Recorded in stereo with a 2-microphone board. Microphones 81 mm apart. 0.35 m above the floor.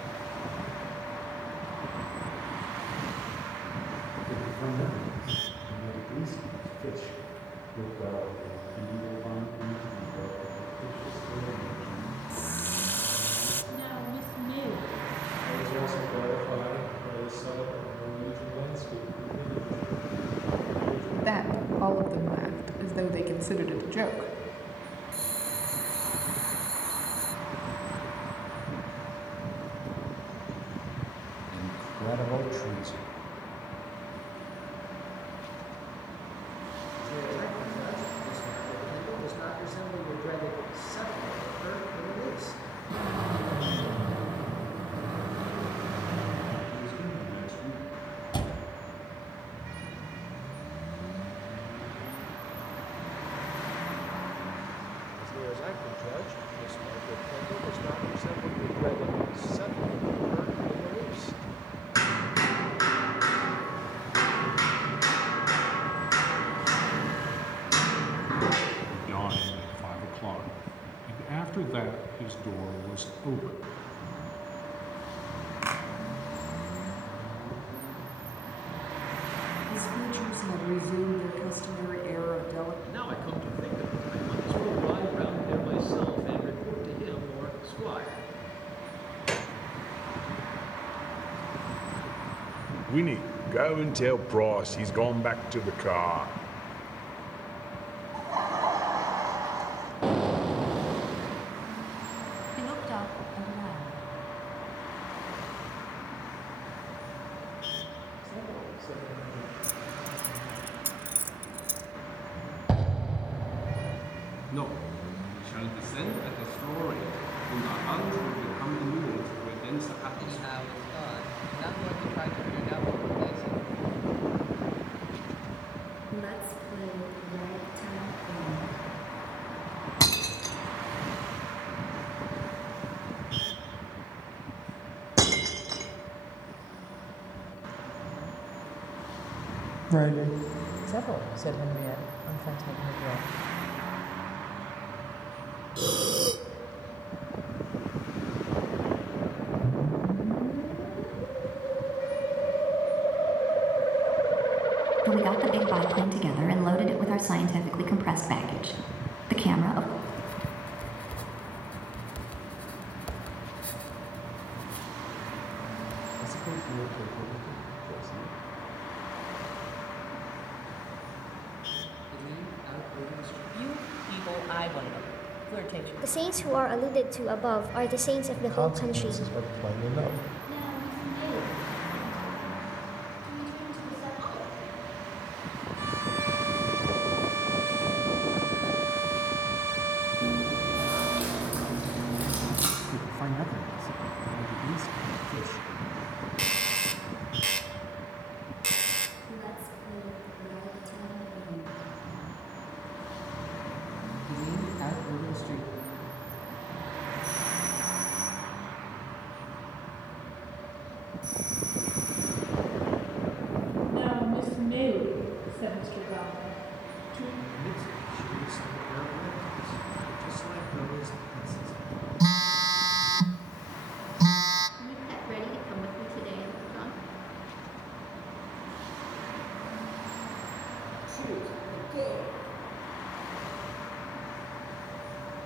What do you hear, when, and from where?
4.2 s a man speaking: 60° left (ahead or behind), 8.5 m; by 7.2 s 45° left (ahead or behind), 8.5 m
7.8 s a man speaking: 25° left (ahead or behind), 9.5 m
12.3 s a running tap: 25° left (ahead or behind), 0.7 m
13.7 s a woman speaking: 80° left, 5 m
15.4 s a man speaking: 45° right (ahead or behind), 8.5 m
21.1 s a woman speaking: 30° right (ahead or behind), 2.5 m
25.1 s a bell: 10° left (ahead or behind), 1.0 m
31.5 s a man speaking: 55° left (ahead or behind), 2.5 m
37.0 s a man speaking: 45° left (ahead or behind), 5 m
42.9 s a drill: 60° right (ahead or behind), 8 m
46.7 s a man speaking: 65° left (ahead or behind), 7.5 m
48.3 s a door slam: 70° left (ahead or behind), 2.5 m
55.2 s a man speaking: 5° left (ahead or behind), 1.3 m
62.0 s hammering: 50° left (ahead or behind), 4.5 m
68.9 s a man speaking: 15° left (ahead or behind), 2.5 m
75.6 s a clap: 30° right (ahead or behind), 2.5 m
79.7 s a woman speaking: 25° left (ahead or behind), 3 m
82.8 s a man speaking: 15° right (ahead or behind), 4 m
89.3 s a gunshot: 10° left (ahead or behind), 0.6 m
92.9 s a man speaking: 10° left (ahead or behind), 0.8 m
98.1 s laughter: 45° right (ahead or behind), 2.5 m
100.0 s an explosion: 5° right (ahead or behind), 2.5 m
102.6 s a woman speaking: centre (ahead or behind), 2.5 m
108.2 s a woman speaking: 50° right (ahead or behind), 9 m
109.6 s keys jangling: 25° right (ahead or behind), 0.7 m
112.7 s an explosion: 10° right (ahead or behind), 0.7 m
114.5 s a man speaking: 15° left (ahead or behind), 3.5 m
120.2 s a man speaking: 10° left (ahead or behind), 2.5 m
126.1 s a woman speaking: 15° right (ahead or behind), 4 m
130.0 s breaking glass: 45° left (ahead or behind), 1.6 m
135.2 s breaking glass: 45° right (ahead or behind), 1.4 m
137.3 s writing: 50° left (ahead or behind), 2 m
140.9 s a woman speaking: 45° left (ahead or behind), 1.2 m
145.8 s breathing: 80° right, 0.7 m
149.6 s a whoosh: 60° left (ahead or behind), 0.8 m
155.1 s a woman speaking: 20° right (ahead or behind), 3 m
160.0 s writing: 20° left (ahead or behind), 1.5 m
166.2 s a man speaking: 40° right (ahead or behind), 1.7 m
172.1 s a man speaking: 75° right (ahead or behind), 4 m
173.5 s a man speaking: 25° left (ahead or behind), 2.5 m
176.0 s a woman speaking: 5° left (ahead or behind), 1.2 m
178.4 s a man speaking: 50° right (ahead or behind), 2 m
180.5 s a woman speaking: 70° right (ahead or behind), 9 m
184.2 s a woman speaking: 75° right (ahead or behind), 4 m
185.8 s a violin: 35° right (ahead or behind), 0.5 m
190.2 s chewing: 20° right (ahead or behind), 6.5 m
192.8 s a man speaking: 35° right (ahead or behind), 2 m
196.4 s a doorbell: 15° left (ahead or behind), 1.2 m
199.3 s a woman speaking: 50° right (ahead or behind), 6 m
204.3 s a man speaking: 40° left (ahead or behind), 2 m
207.2 s a doorbell: 65° right (ahead or behind), 4 m
213.9 s a woman speaking: 70° right (ahead or behind), 7.5 m
217.4 s a man speaking: 10° left (ahead or behind), 4 m
222.2 s a phone buzzing: 50° right (ahead or behind), 0.6 m
224.8 s a woman speaking: 10° right (ahead or behind), 5.5 m
231.1 s a man speaking: 55° right (ahead or behind), 5.5 m